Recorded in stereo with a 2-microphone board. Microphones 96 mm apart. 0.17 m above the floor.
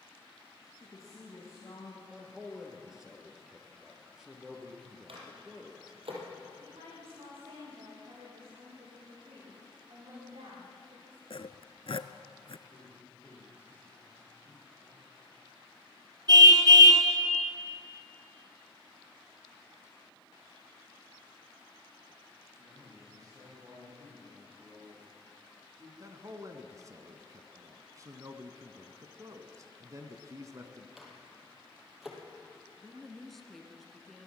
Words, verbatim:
You can see the strong and hole in the side is kept up, so nobody can get the clothes. Behind the small sand bar, there was one little tree, and went down. That hole in the cellar is kept up, so nobody can get at the clothes. And then the thieves left them. Then the newspapers began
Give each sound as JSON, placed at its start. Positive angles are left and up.
{"t": 0.8, "sound": "a woman speaking", "side_deg": 30, "distance_m": 3.5}
{"t": 2.1, "sound": "a man speaking", "side_deg": -5, "distance_m": 3.0}
{"t": 5.1, "sound": "a microwave", "side_deg": -70, "distance_m": 4.0}
{"t": 6.6, "sound": "a woman speaking", "side_deg": -70, "distance_m": 9.5}
{"t": 11.3, "sound": "sawing", "side_deg": 70, "distance_m": 0.7}
{"t": 12.7, "sound": "a man speaking", "side_deg": -15, "distance_m": 7.0}
{"t": 16.3, "sound": "a car horn", "side_deg": -45, "distance_m": 2.0}
{"t": 22.6, "sound": "a man speaking", "side_deg": -40, "distance_m": 7.0}
{"t": 26.0, "sound": "a man speaking", "side_deg": -35, "distance_m": 1.4}
{"t": 31.0, "sound": "a microwave", "side_deg": -5, "distance_m": 3.5}
{"t": 32.8, "sound": "a woman speaking", "side_deg": 0, "distance_m": 1.7}